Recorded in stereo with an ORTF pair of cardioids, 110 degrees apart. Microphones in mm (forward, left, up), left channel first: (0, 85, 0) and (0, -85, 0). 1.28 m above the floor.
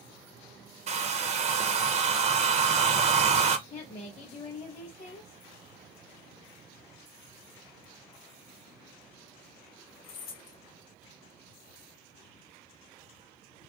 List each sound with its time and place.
0.9 s a hair dryer: 40° right, 0.8 m
3.7 s a woman speaking: 40° left, 1.5 m
10.0 s keys jangling: 60° left, 1.2 m